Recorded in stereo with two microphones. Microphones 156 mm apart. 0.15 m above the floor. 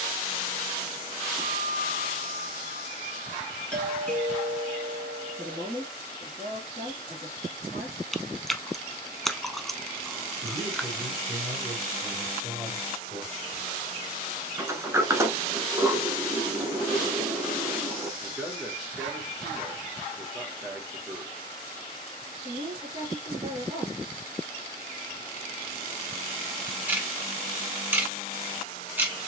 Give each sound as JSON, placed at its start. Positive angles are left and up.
{"t": 1.4, "sound": "a guitar", "side_deg": -45, "distance_m": 3.0}
{"t": 3.7, "sound": "a doorbell", "side_deg": 10, "distance_m": 1.7}
{"t": 5.4, "sound": "a woman speaking", "side_deg": 15, "distance_m": 3.0}
{"t": 8.1, "sound": "chewing", "side_deg": 0, "distance_m": 0.5}
{"t": 10.4, "sound": "a man speaking", "side_deg": -35, "distance_m": 3.5}
{"t": 14.6, "sound": "a sliding door", "side_deg": -20, "distance_m": 0.9}
{"t": 18.2, "sound": "a man speaking", "side_deg": -5, "distance_m": 2.5}
{"t": 22.4, "sound": "a woman speaking", "side_deg": -25, "distance_m": 2.5}
{"t": 26.9, "sound": "ticking", "side_deg": -10, "distance_m": 1.4}